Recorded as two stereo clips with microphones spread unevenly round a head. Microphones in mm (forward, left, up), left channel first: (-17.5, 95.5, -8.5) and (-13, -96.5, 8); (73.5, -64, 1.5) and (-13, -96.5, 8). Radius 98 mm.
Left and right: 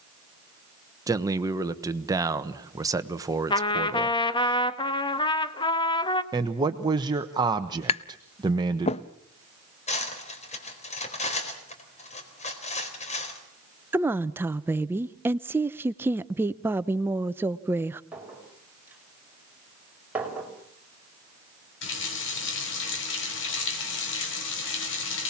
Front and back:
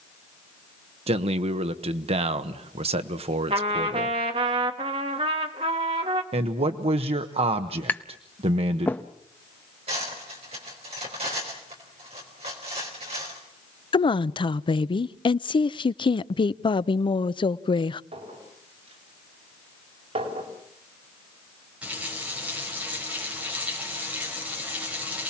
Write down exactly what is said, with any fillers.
Gently we were lifted down, were set before its portal. And what was your object? Demanded. Come on, Tar Baby, and see if you can't beat Bobby Moore's old gray.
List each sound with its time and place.
1.1 s a man speaking: 160° right, 1.2 m
3.5 s a trumpet: 160° left, 1.2 m
6.3 s a man speaking: 160° right, 1.1 m
7.9 s tapping: 80° left, 0.6 m
9.9 s cutlery clinking: 150° left, 4 m
13.9 s a woman speaking: 10° right, 0.7 m
18.1 s a clink: 170° right, 5 m
21.8 s a running tap: 115° left, 5 m